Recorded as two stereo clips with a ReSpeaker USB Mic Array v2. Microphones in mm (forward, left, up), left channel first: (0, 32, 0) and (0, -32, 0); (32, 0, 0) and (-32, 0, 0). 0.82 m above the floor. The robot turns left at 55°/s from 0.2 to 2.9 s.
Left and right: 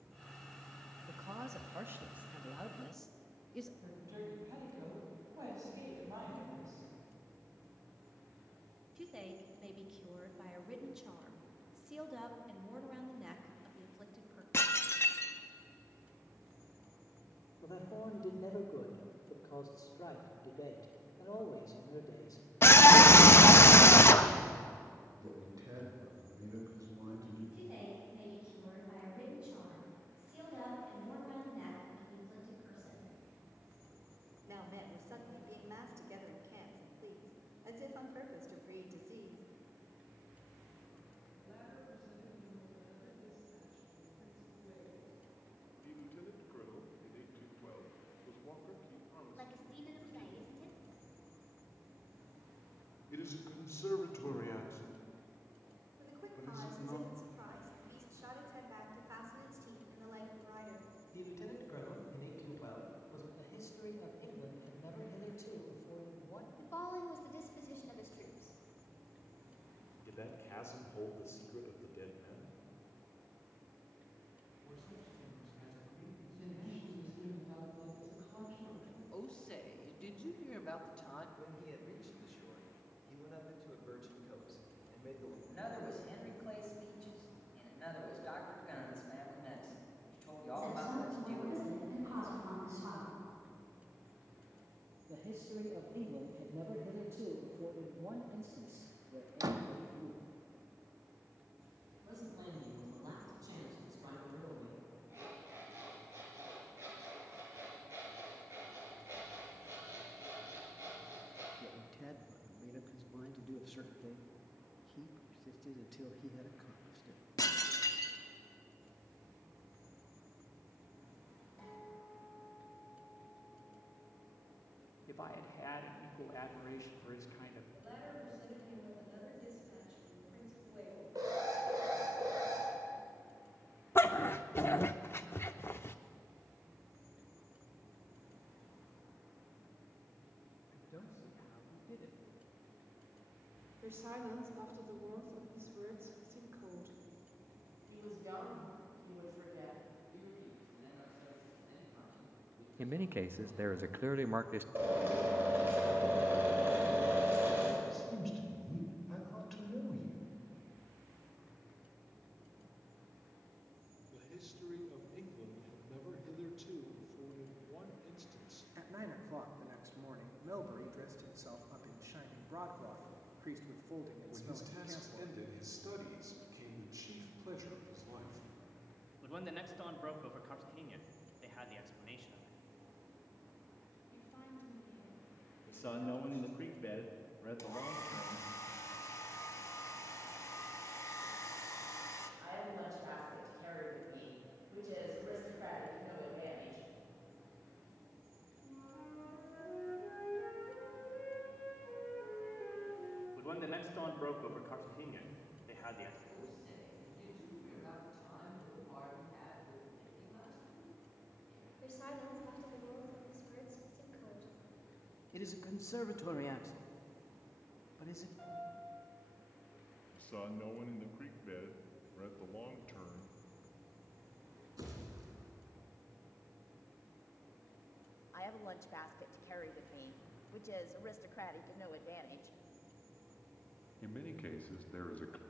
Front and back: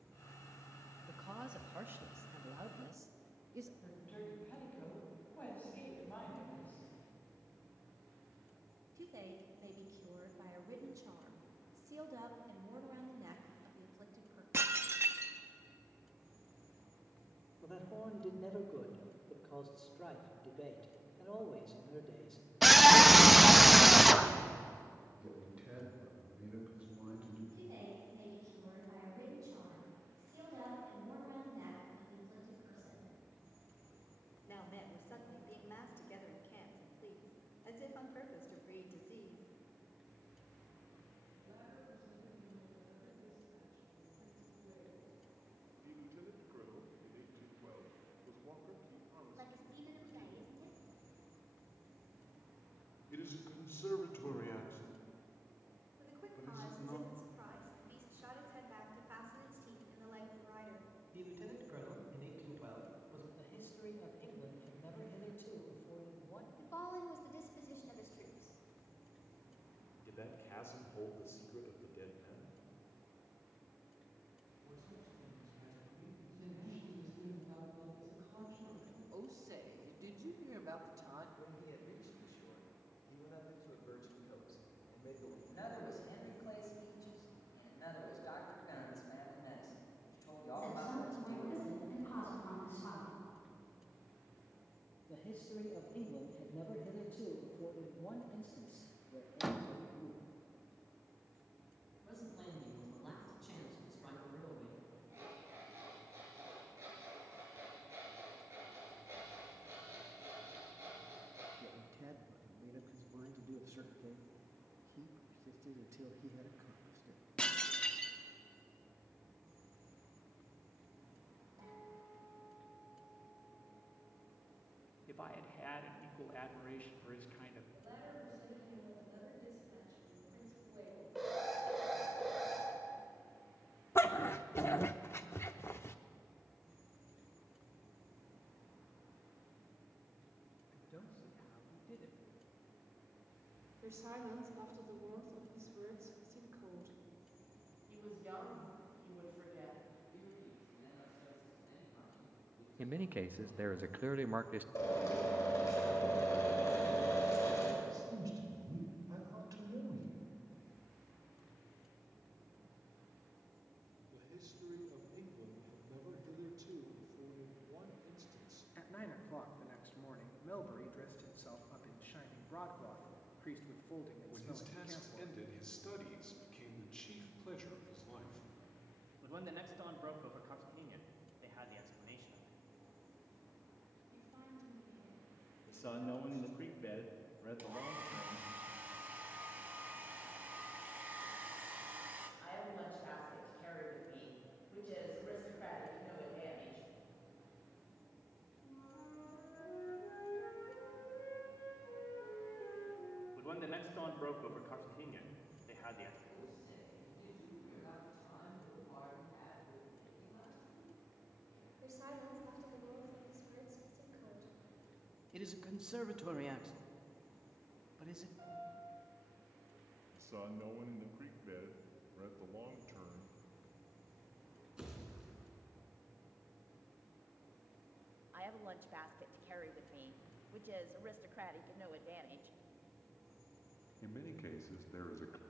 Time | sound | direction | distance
1.1 | a woman speaking | 85° right | 0.9 m
3.8 | a woman speaking | 65° right | 5.5 m
8.9 | a woman speaking | 170° right | 1.7 m
14.5 | dishes clattering | 135° left | 0.7 m
17.6 | a man speaking | 80° left | 1.8 m
22.6 | a scream | 95° left | 0.7 m
25.2 | a man speaking | 110° right | 4 m
27.5 | a woman speaking | 160° right | 6 m
34.5 | a woman speaking | 50° right | 2 m
41.4 | a woman speaking | straight behind | 6 m
45.8 | a man speaking | 145° left | 2 m
49.4 | a woman speaking | 170° left | 3 m
53.1 | a man speaking | 45° left | 2 m
56.0 | a woman speaking | 130° right | 3 m
61.1 | a man speaking | 125° left | 2.5 m
63.4 | a man speaking | 55° left | 2.5 m
66.6 | a woman speaking | 45° left | 2.5 m
70.0 | a man speaking | 45° left | 2.5 m
74.6 | a man speaking | 175° left | 6.5 m
76.3 | a woman speaking | 155° right | 6.5 m
79.1 | a woman speaking | 160° left | 1.6 m
81.4 | a man speaking | straight ahead | 3 m
85.5 | a man speaking | 10° left | 4.5 m
90.5 | a woman speaking | 50° right | 7 m
95.1 | a man speaking | 60° right | 1.5 m
99.4 | a door slam | 90° right | 0.9 m
102.0 | a man speaking | 90° right | 4.5 m
105.1 | an alarm clock | 140° right | 8 m
111.6 | a man speaking | straight behind | 1.0 m
117.4 | dishes clattering | 75° left | 1.1 m
121.6 | a guitar | 165° left | 7 m
125.1 | a man speaking | 65° left | 1.5 m
127.7 | a woman speaking | 170° right | 5 m
131.2 | an alarm | 95° right | 4 m
133.9 | a dog barking | 45° left | 0.6 m
140.7 | a man speaking | 60° left | 1.5 m
143.8 | a woman speaking | 140° right | 2.5 m
147.9 | a woman speaking | 120° right | 5 m
150.1 | a man speaking | 35° right | 8.5 m
152.8 | a man speaking | 130° right | 0.6 m
154.8 | a drill | 35° right | 3 m
157.8 | a man speaking | 175° left | 3 m
164.1 | a man speaking | straight behind | 1.8 m
168.8 | a man speaking | 60° right | 1.4 m
174.3 | a man speaking | 80° right | 2.5 m
179.2 | a man speaking | straight behind | 1.5 m
184.1 | a woman speaking | 145° left | 2.5 m
185.7 | a man speaking | 40° left | 1.6 m
187.6 | a hair dryer | 120° left | 1.3 m
192.4 | a woman speaking | 65° right | 4.5 m
198.6 | a flute | 10° left | 5 m
203.4 | a man speaking | 45° left | 2 m
206.3 | a woman speaking | 5° left | 6 m
211.8 | a woman speaking | 160° left | 4 m
215.3 | a man speaking | 105° left | 1.2 m
218.4 | a piano | 175° left | 6 m
220.1 | a man speaking | 150° left | 1.1 m
224.8 | a pop | 105° right | 3 m
228.3 | a woman speaking | 125° left | 0.8 m
234.0 | a man speaking | 25° left | 1.3 m